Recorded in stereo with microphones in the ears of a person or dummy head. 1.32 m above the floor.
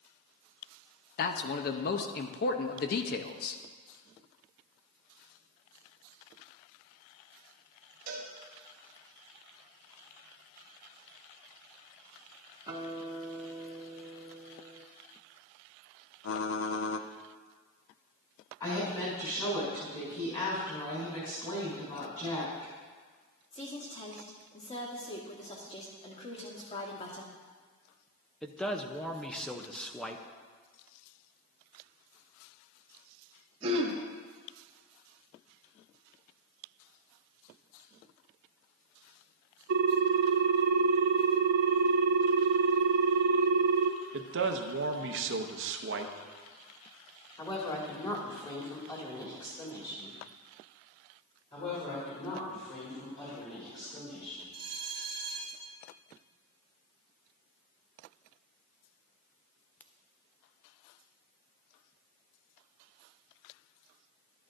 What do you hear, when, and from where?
1.2 s a man speaking: 50° left (ahead or behind), 0.6 m
8.1 s a cowbell: 50° right (ahead or behind), 1.7 m
12.7 s a guitar: 20° right (ahead or behind), 0.8 m
16.2 s typing on a keyboard: 70° left (ahead or behind), 0.6 m
18.6 s a woman speaking: 35° left (ahead or behind), 4.5 m
23.5 s a woman speaking: 35° left (ahead or behind), 1.6 m
28.4 s a man speaking: 5° left (ahead or behind), 0.5 m
33.6 s throat clearing: 30° right (ahead or behind), 1.5 m
39.7 s a ringtone: 55° right (ahead or behind), 0.5 m
44.1 s a man speaking: 65° right (ahead or behind), 0.6 m
47.4 s a woman speaking: 25° left (ahead or behind), 2 m
51.5 s a woman speaking: 25° left (ahead or behind), 3.5 m
54.5 s a bell: 25° right (ahead or behind), 1.5 m
59.8 s a ringtone: 10° left (ahead or behind), 0.6 m